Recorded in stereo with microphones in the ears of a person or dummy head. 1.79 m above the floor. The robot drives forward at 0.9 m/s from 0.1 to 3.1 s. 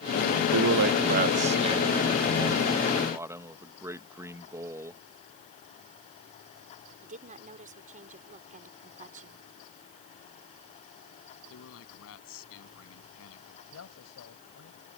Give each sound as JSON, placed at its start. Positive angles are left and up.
{"t": 0.5, "sound": "a man speaking", "side_deg": -65}
{"t": 7.0, "sound": "a woman speaking", "side_deg": -40}
{"t": 11.5, "sound": "a man speaking", "side_deg": 85}
{"t": 13.7, "sound": "a man speaking", "side_deg": 85}